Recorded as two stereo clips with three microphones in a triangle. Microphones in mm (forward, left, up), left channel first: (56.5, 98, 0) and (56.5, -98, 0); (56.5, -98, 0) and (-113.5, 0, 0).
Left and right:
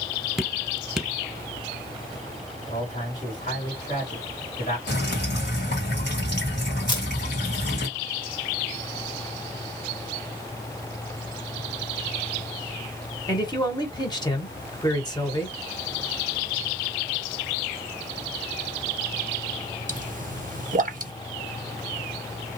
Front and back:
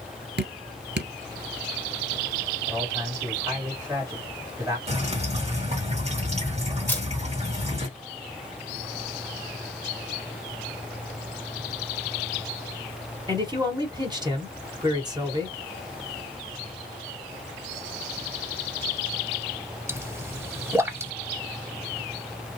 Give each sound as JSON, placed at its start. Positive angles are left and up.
{"t": 0.4, "sound": "dripping", "azimuth_deg": -175, "distance_m": 0.6}
{"t": 2.7, "sound": "a man speaking", "azimuth_deg": 85, "distance_m": 1.8}
{"t": 4.9, "sound": "dripping", "azimuth_deg": 100, "distance_m": 1.7}
{"t": 6.9, "sound": "a camera shutter", "azimuth_deg": 45, "distance_m": 1.5}
{"t": 13.3, "sound": "a man speaking", "azimuth_deg": 120, "distance_m": 1.3}
{"t": 19.9, "sound": "a pop", "azimuth_deg": -135, "distance_m": 0.5}